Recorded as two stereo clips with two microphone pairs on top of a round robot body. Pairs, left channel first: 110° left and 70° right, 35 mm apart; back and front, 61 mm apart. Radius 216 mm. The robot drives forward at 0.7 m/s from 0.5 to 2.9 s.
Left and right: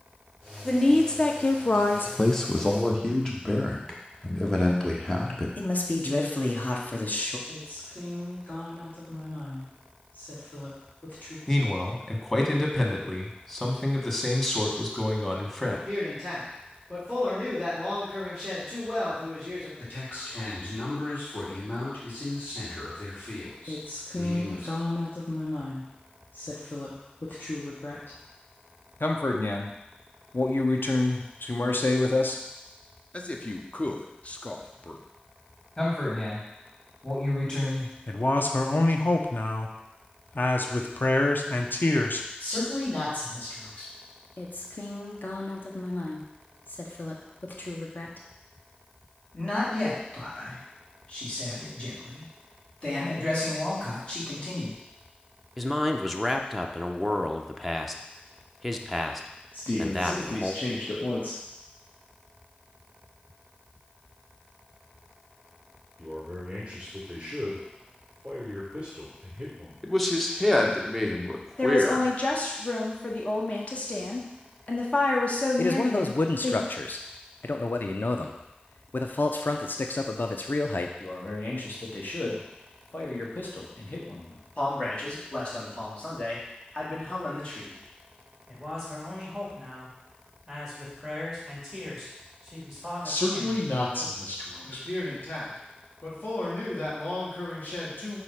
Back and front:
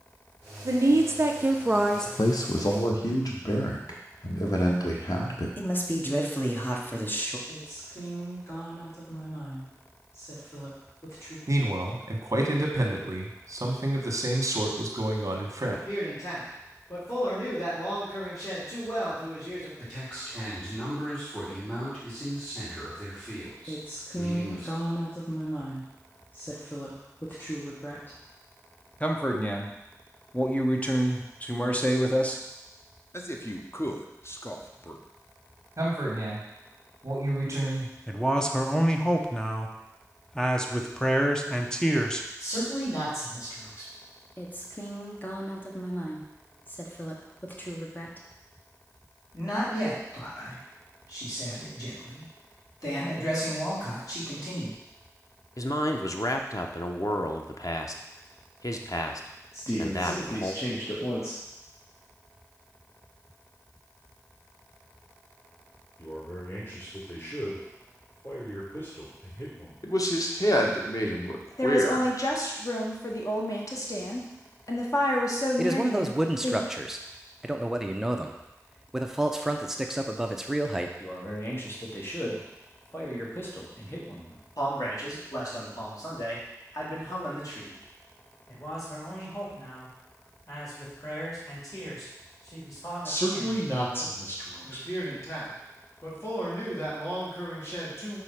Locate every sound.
0.7 s a woman speaking: 30° left, 1.0 m; by 2.1 s 105° left, 0.6 m
2.2 s a man speaking: 170° right, 0.6 m; by 5.5 s 175° right, 1.1 m
5.6 s a man speaking: 135° left, 1.2 m
7.5 s a woman speaking: 140° left, 3 m
11.5 s a man speaking: 30° left, 1.2 m
15.7 s a man speaking: 165° right, 2 m
19.8 s a man speaking: 115° left, 2.5 m
23.7 s a woman speaking: 125° left, 1.1 m
29.0 s a man speaking: 115° left, 0.8 m
33.1 s a man speaking: 160° left, 0.9 m
35.8 s a man speaking: 40° left, 1.3 m
38.1 s a man speaking: 105° left, 0.9 m
42.4 s a man speaking: 145° left, 3 m
44.4 s a woman speaking: 125° left, 1.1 m
49.3 s a man speaking: 170° left, 3 m
55.6 s a man speaking: 160° right, 0.6 m
59.5 s a man speaking: 145° left, 1.1 m
66.0 s a man speaking: 130° right, 3 m
69.8 s a man speaking: 160° right, 1.0 m
71.6 s a woman speaking: 160° left, 1.3 m
75.6 s a man speaking: 85° left, 0.5 m
81.0 s a man speaking: 130° left, 1.5 m
84.6 s a man speaking: 170° left, 2 m
88.5 s a man speaking: 155° right, 3 m
93.0 s a man speaking: 130° left, 1.5 m
94.6 s a man speaking: 140° left, 2.5 m